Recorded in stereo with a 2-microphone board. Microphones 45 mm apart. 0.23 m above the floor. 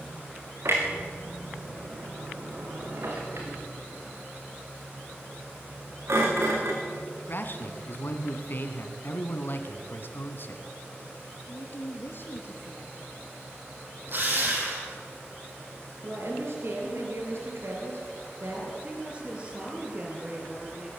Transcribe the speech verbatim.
Ratchnick is one who would fain have everyone like him for his own sake. What do you listen to say? Do I understand, my dear Mister Trevor, that we must have song again very early.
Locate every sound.
0.7 s a clunk: 65° right (ahead or behind), 5.5 m
7.3 s a man speaking: 50° left (ahead or behind), 2 m
11.5 s a woman speaking: 55° left (ahead or behind), 4.5 m
14.1 s a drill: 50° right (ahead or behind), 6 m
16.0 s a woman speaking: 65° right (ahead or behind), 5.5 m
18.8 s a woman speaking: 25° right (ahead or behind), 5.5 m